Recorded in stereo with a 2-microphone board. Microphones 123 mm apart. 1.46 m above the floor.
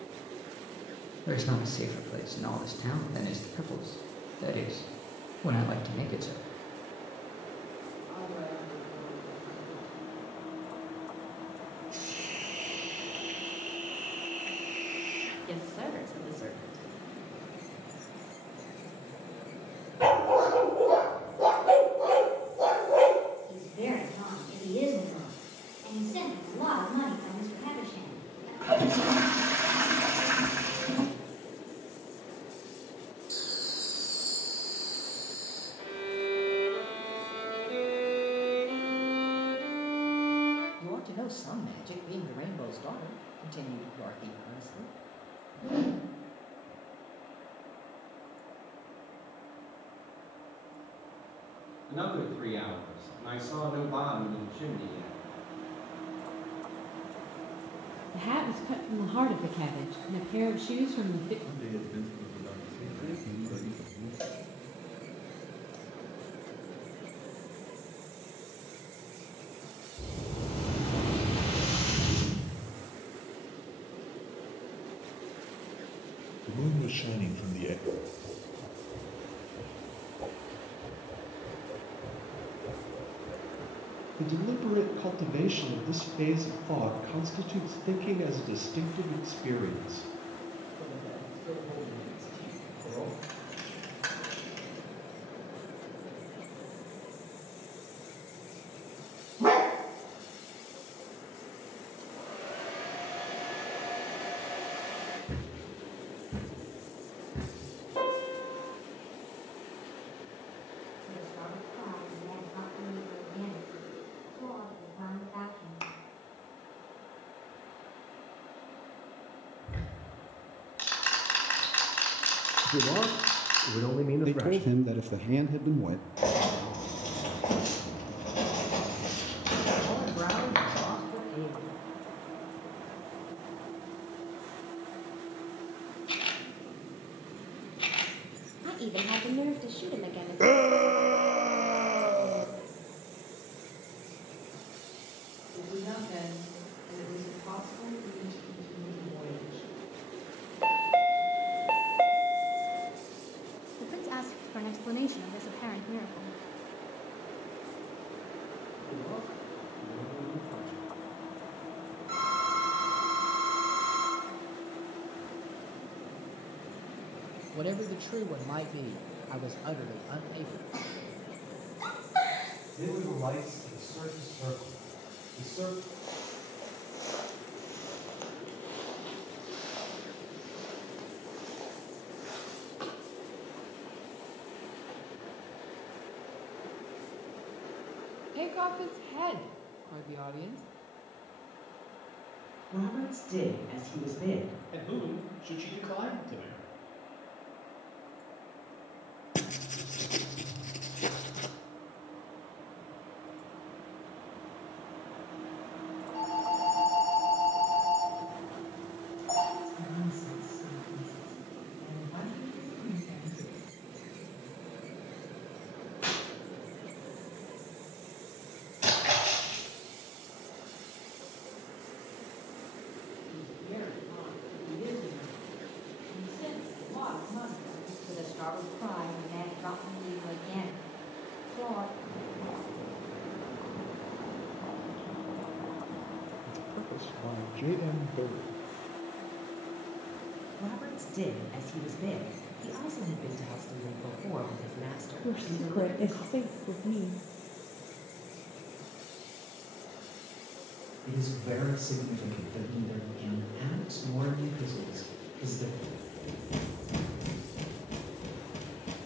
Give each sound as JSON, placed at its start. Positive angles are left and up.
{"t": 1.3, "sound": "a man speaking", "side_deg": 30, "distance_m": 1.6}
{"t": 8.1, "sound": "a woman speaking", "side_deg": -20, "distance_m": 6.0}
{"t": 11.9, "sound": "a hiss", "side_deg": -85, "distance_m": 0.9}
{"t": 15.5, "sound": "a woman speaking", "side_deg": 0, "distance_m": 2.0}
{"t": 20.0, "sound": "a dog barking", "side_deg": -30, "distance_m": 7.0}
{"t": 23.5, "sound": "a woman speaking", "side_deg": 70, "distance_m": 4.0}
{"t": 28.6, "sound": "a toilet flushing", "side_deg": -20, "distance_m": 0.8}
{"t": 33.3, "sound": "laughter", "side_deg": 25, "distance_m": 3.0}
{"t": 35.8, "sound": "a violin", "side_deg": -50, "distance_m": 1.5}
{"t": 40.8, "sound": "a man speaking", "side_deg": 40, "distance_m": 1.6}
{"t": 45.5, "sound": "a whoosh", "side_deg": 10, "distance_m": 6.0}
{"t": 51.9, "sound": "a man speaking", "side_deg": -30, "distance_m": 7.5}
{"t": 58.1, "sound": "a woman speaking", "side_deg": -55, "distance_m": 0.8}
{"t": 61.5, "sound": "a man speaking", "side_deg": 0, "distance_m": 2.0}
{"t": 62.8, "sound": "a man speaking", "side_deg": -55, "distance_m": 0.8}
{"t": 64.2, "sound": "a cowbell", "side_deg": 10, "distance_m": 1.2}
{"t": 70.0, "sound": "an explosion", "side_deg": 50, "distance_m": 2.0}
{"t": 76.5, "sound": "a man speaking", "side_deg": 85, "distance_m": 1.1}
{"t": 77.8, "sound": "scissors", "side_deg": -25, "distance_m": 0.8}
{"t": 84.2, "sound": "a man speaking", "side_deg": -75, "distance_m": 1.4}
{"t": 90.8, "sound": "a man speaking", "side_deg": -25, "distance_m": 4.0}
{"t": 93.2, "sound": "a dropped coin", "side_deg": -25, "distance_m": 2.0}
{"t": 99.4, "sound": "a dog barking", "side_deg": -20, "distance_m": 6.0}
{"t": 102.0, "sound": "a hair dryer", "side_deg": 15, "distance_m": 5.0}
{"t": 105.3, "sound": "a thud", "side_deg": -20, "distance_m": 0.9}
{"t": 108.0, "sound": "a piano", "side_deg": 45, "distance_m": 2.5}
{"t": 111.0, "sound": "a woman speaking", "side_deg": 5, "distance_m": 5.0}
{"t": 115.8, "sound": "a thud", "side_deg": 50, "distance_m": 1.3}
{"t": 119.7, "sound": "ticking", "side_deg": 15, "distance_m": 2.5}
{"t": 122.7, "sound": "a man speaking", "side_deg": 10, "distance_m": 1.0}
{"t": 124.2, "sound": "a man speaking", "side_deg": -65, "distance_m": 0.6}
{"t": 126.2, "sound": "writing", "side_deg": 80, "distance_m": 1.9}
{"t": 129.8, "sound": "a man speaking", "side_deg": 40, "distance_m": 1.6}
{"t": 136.1, "sound": "a camera shutter", "side_deg": 40, "distance_m": 0.9}
{"t": 138.6, "sound": "a woman speaking", "side_deg": -45, "distance_m": 0.7}
{"t": 140.4, "sound": "a shout", "side_deg": -70, "distance_m": 0.6}
{"t": 145.5, "sound": "a woman speaking", "side_deg": -20, "distance_m": 7.0}
{"t": 150.6, "sound": "a chime", "side_deg": -15, "distance_m": 0.6}
{"t": 153.8, "sound": "a woman speaking", "side_deg": 20, "distance_m": 0.8}
{"t": 158.8, "sound": "a man speaking", "side_deg": 40, "distance_m": 1.9}
{"t": 162.1, "sound": "a phone ringing", "side_deg": -40, "distance_m": 4.0}
{"t": 167.5, "sound": "a man speaking", "side_deg": -40, "distance_m": 0.6}
{"t": 170.7, "sound": "a giggle", "side_deg": 25, "distance_m": 1.7}
{"t": 172.7, "sound": "a man speaking", "side_deg": -30, "distance_m": 5.5}
{"t": 175.8, "sound": "footsteps", "side_deg": 30, "distance_m": 1.7}
{"t": 182.8, "sound": "running footsteps", "side_deg": 0, "distance_m": 5.5}
{"t": 188.3, "sound": "a woman speaking", "side_deg": -45, "distance_m": 0.9}
{"t": 192.7, "sound": "a woman speaking", "side_deg": 5, "distance_m": 5.5}
{"t": 194.7, "sound": "a man speaking", "side_deg": 70, "distance_m": 3.0}
{"t": 199.3, "sound": "writing", "side_deg": 80, "distance_m": 0.6}
{"t": 206.1, "sound": "a phone ringing", "side_deg": 55, "distance_m": 4.5}
{"t": 209.5, "sound": "a woman speaking", "side_deg": 50, "distance_m": 4.5}
{"t": 216.0, "sound": "tearing paper", "side_deg": 15, "distance_m": 4.0}
{"t": 218.8, "sound": "a splash", "side_deg": -70, "distance_m": 3.5}
{"t": 223.3, "sound": "a woman speaking", "side_deg": 50, "distance_m": 4.5}
{"t": 228.1, "sound": "a woman speaking", "side_deg": 5, "distance_m": 2.5}
{"t": 232.0, "sound": "boiling", "side_deg": 40, "distance_m": 1.9}
{"t": 236.5, "sound": "a man speaking", "side_deg": 60, "distance_m": 0.8}
{"t": 240.6, "sound": "a woman speaking", "side_deg": 0, "distance_m": 1.5}
{"t": 245.2, "sound": "a woman speaking", "side_deg": 55, "distance_m": 0.6}
{"t": 251.1, "sound": "a man speaking", "side_deg": -50, "distance_m": 3.5}
{"t": 255.8, "sound": "a rattle", "side_deg": 70, "distance_m": 1.3}